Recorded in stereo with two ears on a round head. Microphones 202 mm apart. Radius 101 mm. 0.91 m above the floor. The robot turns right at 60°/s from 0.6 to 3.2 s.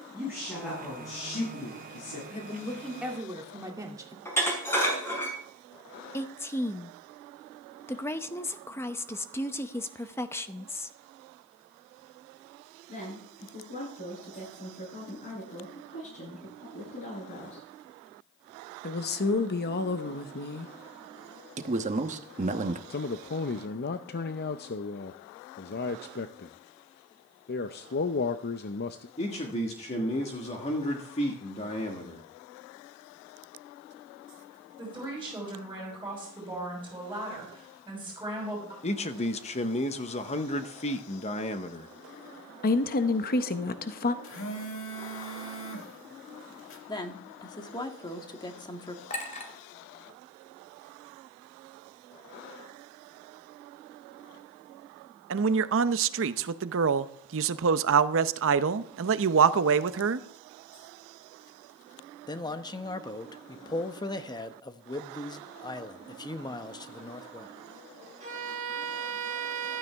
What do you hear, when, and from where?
0.1 s a woman speaking: 10° right, 7 m; by 2.2 s 85° left, 7 m
2.3 s a woman speaking: 140° left, 2.5 m; by 4.2 s 165° right, 2.5 m
4.2 s dishes clattering: 10° left (ahead or behind), 6 m
6.1 s a woman speaking: 10° left (ahead or behind), 0.7 m
12.9 s a woman speaking: 40° left (ahead or behind), 9 m
18.8 s a woman speaking: 45° left (ahead or behind), 0.9 m
21.6 s a man speaking: 35° right (ahead or behind), 1.1 m
22.9 s a man speaking: 45° left (ahead or behind), 0.6 m
29.2 s a man speaking: 30° left (ahead or behind), 1.6 m
34.8 s a woman speaking: 10° right (ahead or behind), 6 m
38.8 s a man speaking: 30° left (ahead or behind), 0.9 m
42.6 s a woman speaking: 40° left (ahead or behind), 0.7 m
44.2 s a phone buzzing: 65° left (ahead or behind), 1.8 m
46.9 s a woman speaking: 20° left (ahead or behind), 1.4 m
49.1 s a clink: 35° left (ahead or behind), 2.5 m
55.3 s a man speaking: 60° right (ahead or behind), 0.7 m
62.3 s a man speaking: 20° left (ahead or behind), 0.7 m
68.2 s a violin: 35° right (ahead or behind), 1.7 m